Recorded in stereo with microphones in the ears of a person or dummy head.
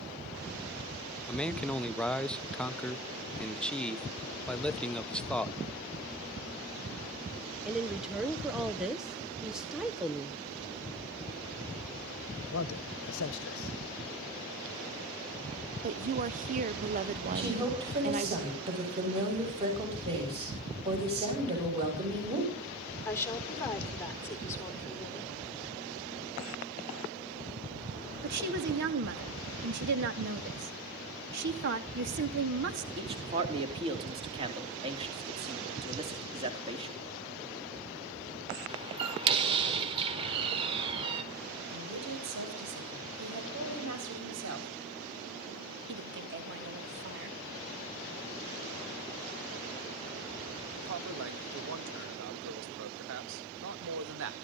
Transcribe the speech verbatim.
A man can only rise, conquer, and achieve by lifting up his thought. And in return for all this, you stifle me. London, the seamstress. But you are here, beloved one. She hoped for the sight of a familiar freckled face, or the sound of a welcoming word. I shall provide for that, Sigismund. But she was a young mother, and she did not know this. She thought you simply must. Each partly appealed to Mister Campbell, anxious, it seemed, to elicit his approbation.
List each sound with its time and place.
1.3 s a man speaking: 5° left (ahead or behind), 0.8 m
7.7 s a woman speaking: 5° right (ahead or behind), 1.1 m
12.5 s a man speaking: 70° left (ahead or behind), 1.0 m
15.8 s a woman speaking: 40° right (ahead or behind), 0.8 m
17.4 s a woman speaking: 30° right (ahead or behind), 7.5 m
23.1 s a woman speaking: 15° left (ahead or behind), 4.5 m
28.2 s a woman speaking: 55° right (ahead or behind), 2.5 m
33.0 s a man speaking: 25° right (ahead or behind), 3 m
38.7 s a door slam: 30° right (ahead or behind), 3 m
41.7 s a woman speaking: 80° right, 8.5 m
45.9 s a woman speaking: 60° right (ahead or behind), 2.5 m
50.8 s a man speaking: 70° right (ahead or behind), 1.8 m